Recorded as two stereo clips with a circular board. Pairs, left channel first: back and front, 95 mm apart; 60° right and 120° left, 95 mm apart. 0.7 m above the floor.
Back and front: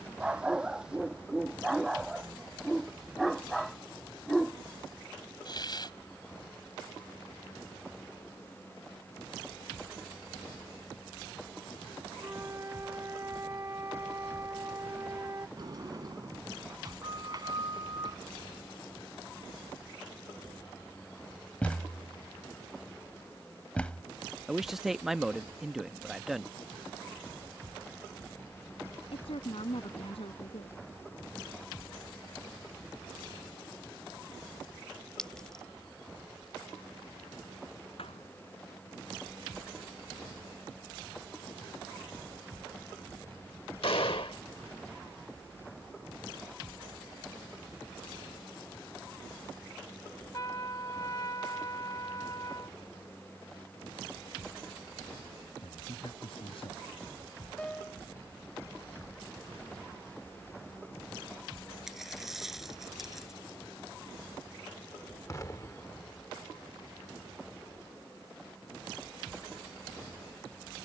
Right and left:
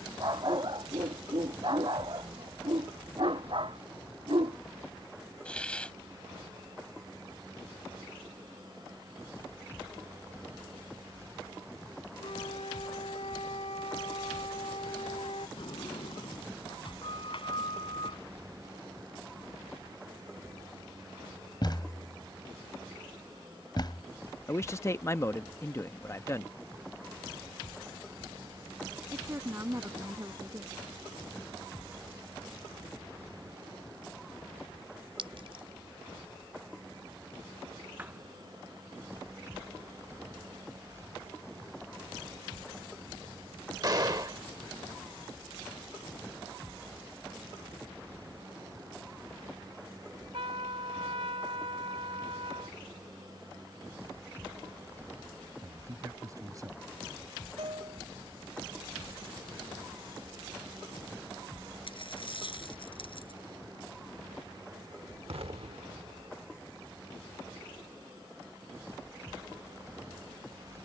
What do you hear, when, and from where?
0.2 s a dog barking: 80° left; by 4.6 s 95° left
5.5 s a hiss: 140° right
12.2 s a flute: 60° right
15.6 s a sliding door: 40° right
21.6 s a thud: 100° right
24.5 s a man speaking: 85° right
29.1 s a woman speaking: straight behind
35.2 s a clink: 95° left
38.0 s a thud: 170° right
43.8 s a gunshot: 165° left
50.3 s a trumpet: 130° left
55.6 s a man speaking: 170° left
57.6 s a piano: 100° left
61.9 s a dropped coin: 85° right
65.3 s an explosion: 125° left